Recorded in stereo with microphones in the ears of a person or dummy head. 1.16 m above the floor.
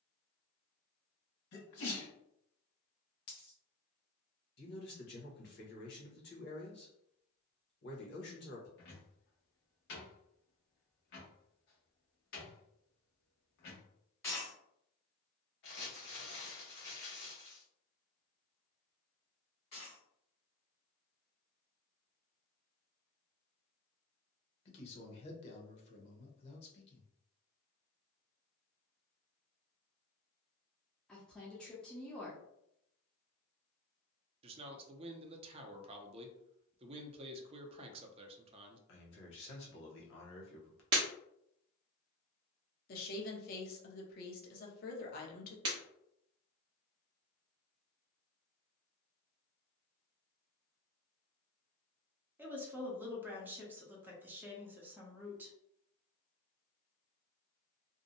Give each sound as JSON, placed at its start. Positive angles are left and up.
{"t": 1.5, "sound": "a sneeze", "side_deg": 65, "distance_m": 1.7}
{"t": 3.3, "sound": "a dropped coin", "side_deg": 50, "distance_m": 0.7}
{"t": 4.6, "sound": "a man speaking", "side_deg": 55, "distance_m": 1.0}
{"t": 8.8, "sound": "a cupboard door", "side_deg": 55, "distance_m": 1.1}
{"t": 14.2, "sound": "a dropped coin", "side_deg": 15, "distance_m": 1.1}
{"t": 15.6, "sound": "crumpling", "side_deg": 50, "distance_m": 1.1}
{"t": 19.7, "sound": "a dropped coin", "side_deg": 15, "distance_m": 0.8}
{"t": 24.6, "sound": "a man speaking", "side_deg": 35, "distance_m": 1.0}
{"t": 31.1, "sound": "a woman speaking", "side_deg": 5, "distance_m": 0.7}
{"t": 34.4, "sound": "a man speaking", "side_deg": -35, "distance_m": 0.5}
{"t": 38.9, "sound": "a man speaking", "side_deg": 65, "distance_m": 0.8}
{"t": 40.9, "sound": "breaking glass", "side_deg": -20, "distance_m": 0.7}
{"t": 42.9, "sound": "a woman speaking", "side_deg": 55, "distance_m": 0.9}
{"t": 45.6, "sound": "breaking glass", "side_deg": -30, "distance_m": 0.6}
{"t": 52.4, "sound": "a woman speaking", "side_deg": -5, "distance_m": 0.7}